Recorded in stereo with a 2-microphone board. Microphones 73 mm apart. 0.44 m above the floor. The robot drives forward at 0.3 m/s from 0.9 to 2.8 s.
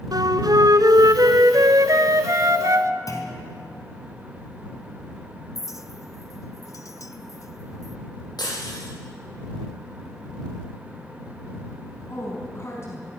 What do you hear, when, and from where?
0.1 s a flute: 65° right (ahead or behind), 1.2 m; by 2.9 s 45° right (ahead or behind), 1.5 m
3.1 s a clunk: 55° left (ahead or behind), 4 m
5.5 s a clink: 50° left (ahead or behind), 0.6 m
8.4 s breaking glass: 80° left, 10 m
12.1 s a woman speaking: 40° left (ahead or behind), 4.5 m